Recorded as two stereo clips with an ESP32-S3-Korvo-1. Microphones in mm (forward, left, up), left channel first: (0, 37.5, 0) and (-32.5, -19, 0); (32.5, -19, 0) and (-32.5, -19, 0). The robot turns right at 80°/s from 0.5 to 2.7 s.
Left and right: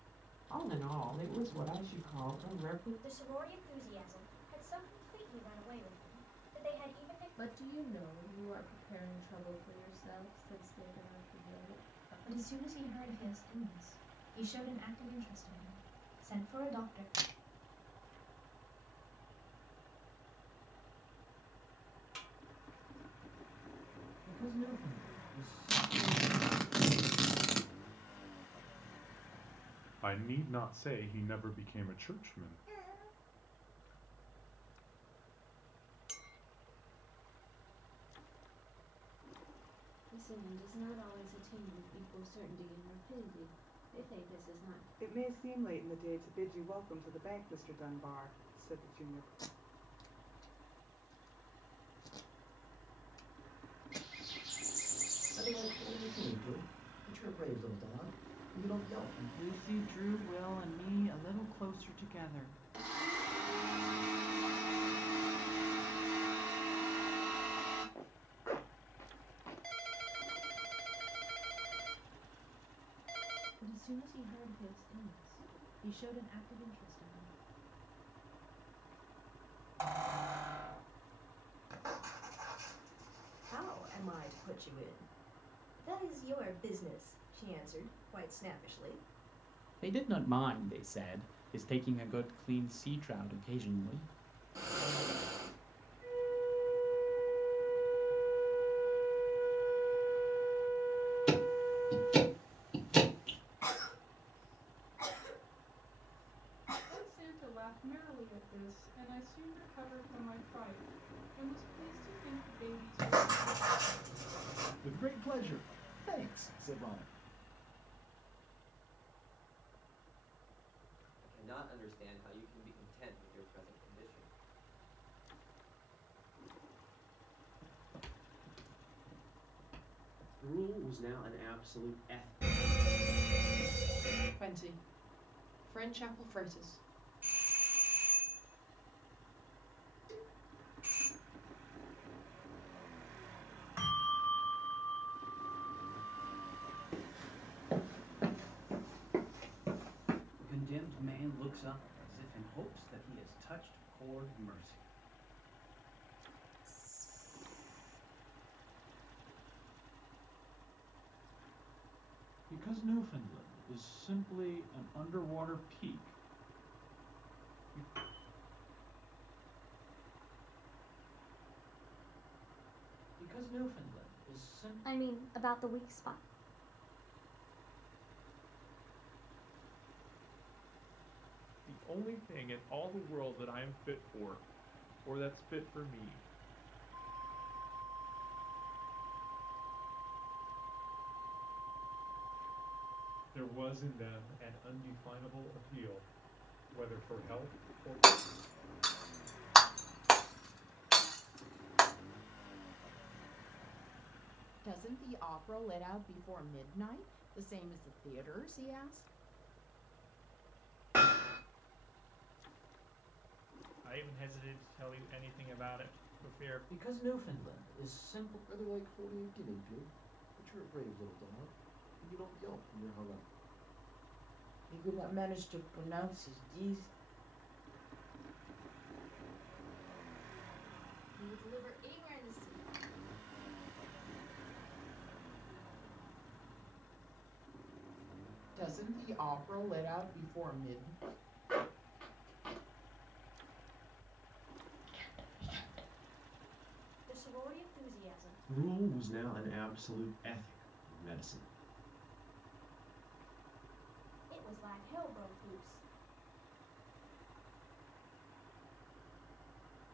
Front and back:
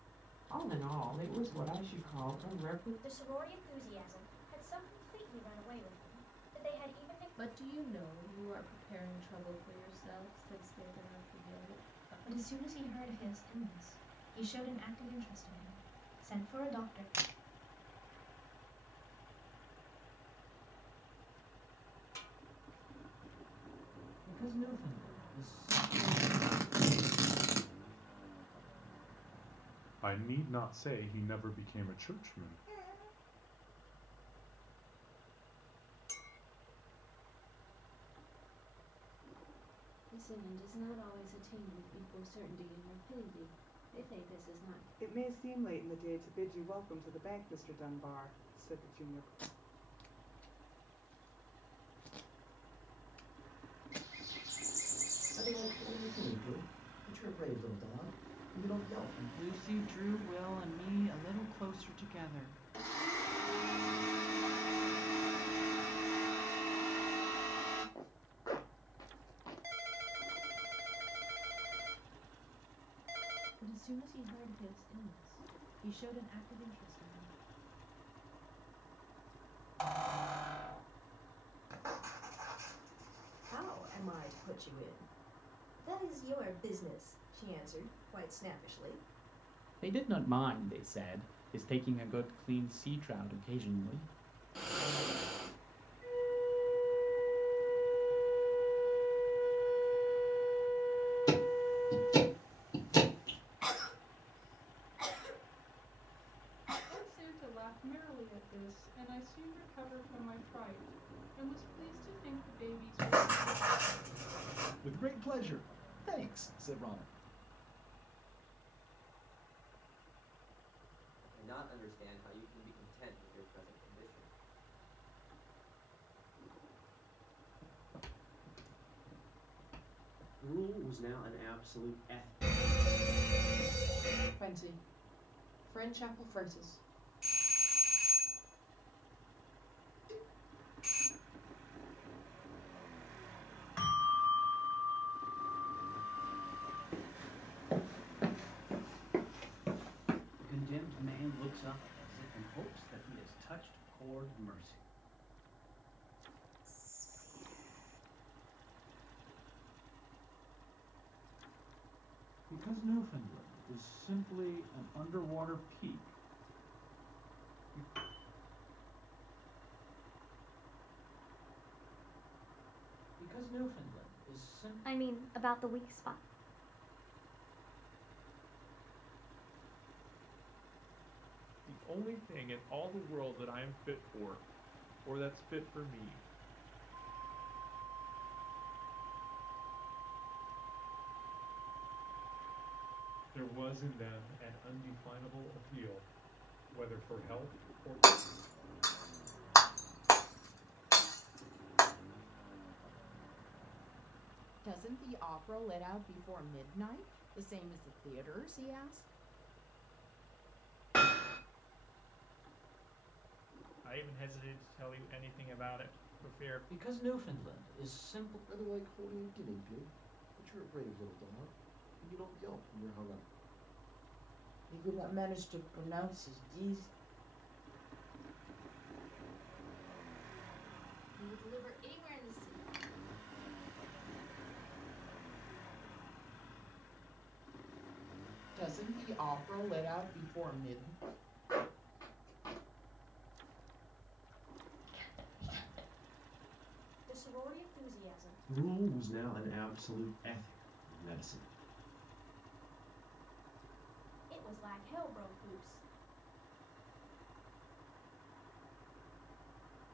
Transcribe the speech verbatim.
All in all, it was what I should call a record. The sorority enthusiasm had so completely run away with them that they had even... But do you know you are preparing trouble for yourself, said Stephen after dinner. But as soon as he heard of his illness, he showed an active interest in him, sent for a doctor. My cousin Elfringer is so... I need not say he never became a churchman. Dissonance does not always attend with equal certainty and rapidity. They think this is not... It may seem late in the day to bid you welcome to the bank, Mister Dunbar, said the junior. I don't like pulling your chain, Drew. But you're a brave little dog, and you don't yelp. Lucy drew Will and me a little closer together. But as soon as he heard of his illness, he showed an active interest in him. How am I to put you in? That is your business, she answered, quite snappishly. They did not mind, they said, his taking a good clean sea trout occasionally. Santa laughed merrily at this, and I soon recovered from my fright, and was pleased to think the babies were... With great pleasure. Thanks, said Ronald. I cannot understand how you can be content with your present condition. The rule was now an absolute ethic. Twenty. French apple fritters. The condemned man looks up as if in hopes that he has touched a chord of mercy. Because Newfoundland is simply an underwater peak. Because Newfoundland is simply... I mean, about the weak spot. The only thing in all the world that I am fit for, or that's fit for me. There was in them an undefinable appeal, whether for health or... Doesn't the opera let out before midnight, the same as the theaters, he asked? I even hesitated to tell you anything about it, for fear... Because Newfoundland is simple... Rather like holding a guinea pig, but you're a brave little dog, and you don't yelp when you're hung up. He could not manage to pronounce his D's. He will deliver anywhere in the city. Doesn't the opera let out before midnight? The sorority enthusiasm. The rule was now an absolute ethic of medicine. It was like hell broke loose.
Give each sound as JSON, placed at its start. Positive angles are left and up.
{"t": 0.5, "sound": "a woman speaking", "azimuth_deg": 125, "distance_m": 1.6}
{"t": 3.0, "sound": "a woman speaking", "azimuth_deg": -70, "distance_m": 2.5}
{"t": 7.4, "sound": "a woman speaking", "azimuth_deg": 90, "distance_m": 1.3}
{"t": 12.2, "sound": "a woman speaking", "azimuth_deg": -80, "distance_m": 1.9}
{"t": 17.1, "sound": "a camera shutter", "azimuth_deg": -130, "distance_m": 0.6}
{"t": 22.1, "sound": "a snare drum", "azimuth_deg": -35, "distance_m": 1.6}
{"t": 24.3, "sound": "a man speaking", "azimuth_deg": -165, "distance_m": 1.7}
{"t": 25.7, "sound": "tearing paper", "azimuth_deg": 140, "distance_m": 0.5}
{"t": 30.0, "sound": "a man speaking", "azimuth_deg": 15, "distance_m": 0.6}
{"t": 32.7, "sound": "a child speaking", "azimuth_deg": -30, "distance_m": 1.5}
{"t": 36.1, "sound": "a clink", "azimuth_deg": -40, "distance_m": 0.6}
{"t": 40.1, "sound": "a woman speaking", "azimuth_deg": -65, "distance_m": 1.9}
{"t": 45.0, "sound": "a woman speaking", "azimuth_deg": -60, "distance_m": 1.9}
{"t": 49.4, "sound": "tape being pulled", "azimuth_deg": 70, "distance_m": 0.5}
{"t": 53.9, "sound": "a bird", "azimuth_deg": 155, "distance_m": 0.8}
{"t": 55.4, "sound": "a man speaking", "azimuth_deg": -40, "distance_m": 2.0}
{"t": 59.4, "sound": "a woman speaking", "azimuth_deg": 110, "distance_m": 0.7}
{"t": 62.7, "sound": "a blender", "azimuth_deg": -55, "distance_m": 1.6}
{"t": 68.0, "sound": "a zipper", "azimuth_deg": 15, "distance_m": 0.7}
{"t": 69.6, "sound": "a ringtone", "azimuth_deg": 135, "distance_m": 0.9}
{"t": 73.6, "sound": "a woman speaking", "azimuth_deg": -135, "distance_m": 0.7}
{"t": 77.7, "sound": "a squeak", "azimuth_deg": -80, "distance_m": 1.5}
{"t": 81.7, "sound": "writing", "azimuth_deg": -140, "distance_m": 1.2}
{"t": 83.5, "sound": "a woman speaking", "azimuth_deg": -170, "distance_m": 1.4}
{"t": 89.8, "sound": "a man speaking", "azimuth_deg": 135, "distance_m": 0.6}
{"t": 94.5, "sound": "snoring", "azimuth_deg": -90, "distance_m": 1.0}
{"t": 96.0, "sound": "a flute", "azimuth_deg": -80, "distance_m": 2.5}
{"t": 101.3, "sound": "ticking", "azimuth_deg": -25, "distance_m": 1.4}
{"t": 103.6, "sound": "a cough", "azimuth_deg": 95, "distance_m": 1.5}
{"t": 106.9, "sound": "a woman speaking", "azimuth_deg": -80, "distance_m": 2.0}
{"t": 113.0, "sound": "writing", "azimuth_deg": -120, "distance_m": 1.2}
{"t": 114.8, "sound": "a man speaking", "azimuth_deg": 60, "distance_m": 0.8}
{"t": 121.2, "sound": "a man speaking", "azimuth_deg": -30, "distance_m": 1.9}
{"t": 127.6, "sound": "footsteps", "azimuth_deg": -15, "distance_m": 1.7}
{"t": 130.4, "sound": "a man speaking", "azimuth_deg": -50, "distance_m": 2.0}
{"t": 132.4, "sound": "a fire alarm", "azimuth_deg": -80, "distance_m": 2.0}
{"t": 134.4, "sound": "a woman speaking", "azimuth_deg": -25, "distance_m": 1.2}
{"t": 137.2, "sound": "a doorbell", "azimuth_deg": -105, "distance_m": 0.7}
{"t": 140.1, "sound": "a cowbell", "azimuth_deg": -125, "distance_m": 1.4}
{"t": 143.8, "sound": "a bell", "azimuth_deg": -75, "distance_m": 2.0}
{"t": 146.9, "sound": "footsteps", "azimuth_deg": 145, "distance_m": 0.9}
{"t": 150.4, "sound": "a man speaking", "azimuth_deg": -65, "distance_m": 1.6}
{"t": 156.7, "sound": "whispering", "azimuth_deg": -130, "distance_m": 0.9}
{"t": 162.5, "sound": "a man speaking", "azimuth_deg": 160, "distance_m": 1.2}
{"t": 167.9, "sound": "a piano", "azimuth_deg": -85, "distance_m": 1.3}
{"t": 173.2, "sound": "a man speaking", "azimuth_deg": -35, "distance_m": 2.0}
{"t": 174.8, "sound": "a woman speaking", "azimuth_deg": 65, "distance_m": 0.8}
{"t": 181.7, "sound": "a man speaking", "azimuth_deg": 115, "distance_m": 0.6}
{"t": 186.9, "sound": "a flute", "azimuth_deg": -115, "distance_m": 1.2}
{"t": 193.3, "sound": "a man speaking", "azimuth_deg": -60, "distance_m": 1.5}
{"t": 198.0, "sound": "hammering", "azimuth_deg": -25, "distance_m": 0.7}
{"t": 204.6, "sound": "a woman speaking", "azimuth_deg": 120, "distance_m": 0.5}
{"t": 210.9, "sound": "hammering", "azimuth_deg": -65, "distance_m": 2.0}
{"t": 213.8, "sound": "a man speaking", "azimuth_deg": -65, "distance_m": 0.8}
{"t": 216.7, "sound": "a man speaking", "azimuth_deg": 85, "distance_m": 1.3}
{"t": 218.5, "sound": "a man speaking", "azimuth_deg": 120, "distance_m": 0.9}
{"t": 224.7, "sound": "a man speaking", "azimuth_deg": -175, "distance_m": 1.0}
{"t": 231.2, "sound": "a woman speaking", "azimuth_deg": -75, "distance_m": 2.5}
{"t": 232.7, "sound": "cutlery clinking", "azimuth_deg": -95, "distance_m": 0.6}
{"t": 238.6, "sound": "a woman speaking", "azimuth_deg": -90, "distance_m": 1.5}
{"t": 241.0, "sound": "a zipper", "azimuth_deg": -20, "distance_m": 2.0}
{"t": 244.9, "sound": "whispering", "azimuth_deg": 175, "distance_m": 1.3}
{"t": 247.1, "sound": "a woman speaking", "azimuth_deg": -170, "distance_m": 1.3}
{"t": 248.5, "sound": "a man speaking", "azimuth_deg": -20, "distance_m": 2.5}
{"t": 254.3, "sound": "a woman speaking", "azimuth_deg": -85, "distance_m": 1.6}